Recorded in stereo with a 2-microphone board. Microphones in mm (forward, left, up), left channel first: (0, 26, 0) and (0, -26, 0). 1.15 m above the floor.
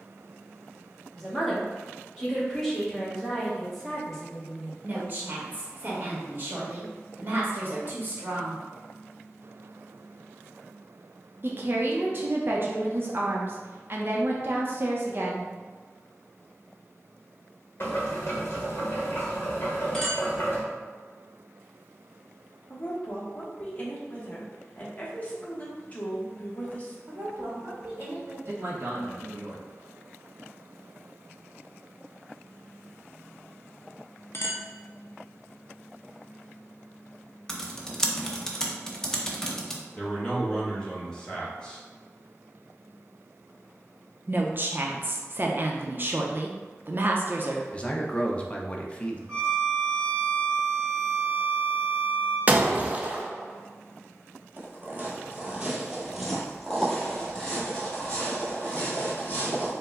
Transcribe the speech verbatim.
As a mother, she could appreciate her anxiety and sadness in the union. No chance, said Anthony shortly. The masters are too strong. He carried her to the bedroom in his arms, and then went downstairs again. Aurora won't be in it with her, and every single little jewel will be worth this. Aurora won't be in it with her. It's my diamond in New York. There were no runners on the sacks. No chance, said Anthony shortly. The masters are... Desire grows by what it feeds.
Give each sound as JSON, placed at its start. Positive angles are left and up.
{"t": 1.2, "sound": "a woman speaking", "side_deg": 5, "distance_m": 1.2}
{"t": 4.8, "sound": "a woman speaking", "side_deg": -35, "distance_m": 1.6}
{"t": 11.4, "sound": "a woman speaking", "side_deg": -40, "distance_m": 0.7}
{"t": 17.8, "sound": "boiling", "side_deg": 45, "distance_m": 1.1}
{"t": 19.9, "sound": "a clink", "side_deg": 10, "distance_m": 1.5}
{"t": 22.7, "sound": "a woman speaking", "side_deg": 25, "distance_m": 1.1}
{"t": 27.1, "sound": "a woman speaking", "side_deg": -35, "distance_m": 1.5}
{"t": 28.4, "sound": "a man speaking", "side_deg": -50, "distance_m": 1.5}
{"t": 34.3, "sound": "a clink", "side_deg": 50, "distance_m": 0.5}
{"t": 37.5, "sound": "typing on a keyboard", "side_deg": 10, "distance_m": 0.6}
{"t": 40.0, "sound": "a man speaking", "side_deg": 15, "distance_m": 1.1}
{"t": 44.3, "sound": "a woman speaking", "side_deg": -40, "distance_m": 0.6}
{"t": 47.7, "sound": "a man speaking", "side_deg": 20, "distance_m": 0.6}
{"t": 49.3, "sound": "a violin", "side_deg": 15, "distance_m": 1.6}
{"t": 52.5, "sound": "breaking glass", "side_deg": -30, "distance_m": 0.5}
{"t": 54.6, "sound": "footsteps", "side_deg": -35, "distance_m": 1.4}